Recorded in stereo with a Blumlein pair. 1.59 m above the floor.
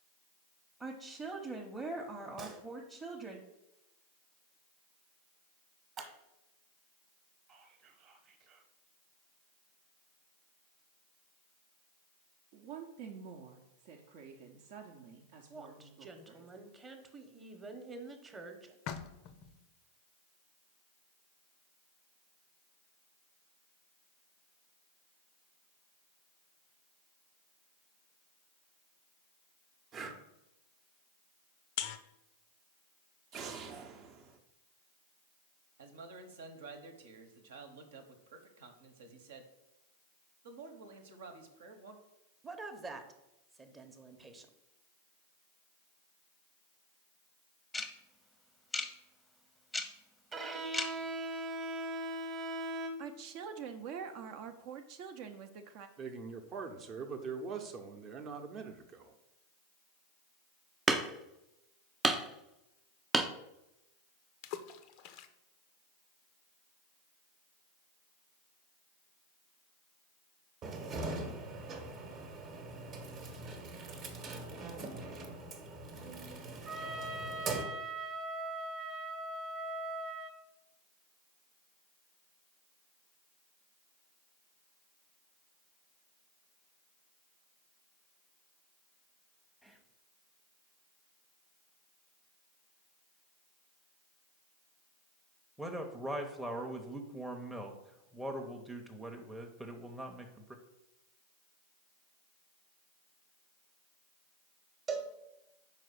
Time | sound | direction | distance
0.8 | a woman speaking | 10° right | 1.0 m
2.4 | a gunshot | 30° right | 1.2 m
6.0 | scissors | 25° right | 1.3 m
7.5 | whispering | 30° right | 1.2 m
12.5 | a woman speaking | 50° right | 0.8 m
15.5 | a woman speaking | 20° right | 1.1 m
18.9 | knocking | 40° left | 0.6 m
29.9 | breathing | 30° right | 0.9 m
31.8 | a buzzer | 45° left | 0.6 m
33.3 | an explosion | 35° right | 0.8 m
35.8 | a man speaking | 60° right | 1.1 m
42.4 | a woman speaking | 15° right | 0.9 m
47.7 | ticking | 10° left | 0.8 m
50.3 | a violin | 25° right | 1.3 m
53.0 | a woman speaking | 45° right | 0.7 m
56.0 | a man speaking | 30° right | 0.9 m
60.9 | hammering | 10° right | 0.5 m
64.4 | a splash | 45° left | 0.6 m
70.6 | a cupboard door | 35° right | 1.1 m
76.7 | a trumpet | 20° right | 1.3 m
89.6 | whispering | 5° left | 0.9 m
95.6 | a man speaking | 5° right | 0.8 m
104.9 | a cowbell | 25° right | 1.2 m